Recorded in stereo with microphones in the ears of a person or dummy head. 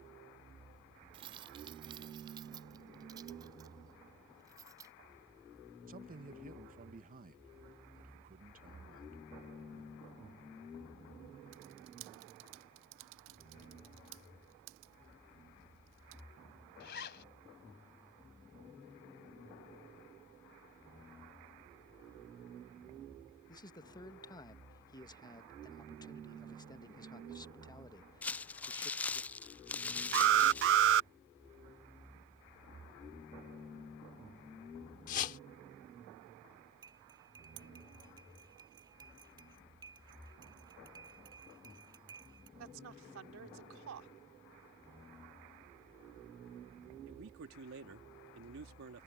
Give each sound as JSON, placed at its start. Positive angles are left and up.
{"t": 1.1, "sound": "keys jangling", "side_deg": -30}
{"t": 5.9, "sound": "a man speaking", "side_deg": -40}
{"t": 11.5, "sound": "typing on a keyboard", "side_deg": -70}
{"t": 16.8, "sound": "a zipper", "side_deg": 55}
{"t": 23.5, "sound": "a man speaking", "side_deg": 20}
{"t": 28.2, "sound": "crumpling", "side_deg": 10}
{"t": 30.1, "sound": "an alarm", "side_deg": -60}
{"t": 35.1, "sound": "a whoosh", "side_deg": 45}
{"t": 36.8, "sound": "cutlery clinking", "side_deg": -20}
{"t": 42.6, "sound": "a woman speaking", "side_deg": -75}
{"t": 47.1, "sound": "a man speaking", "side_deg": -70}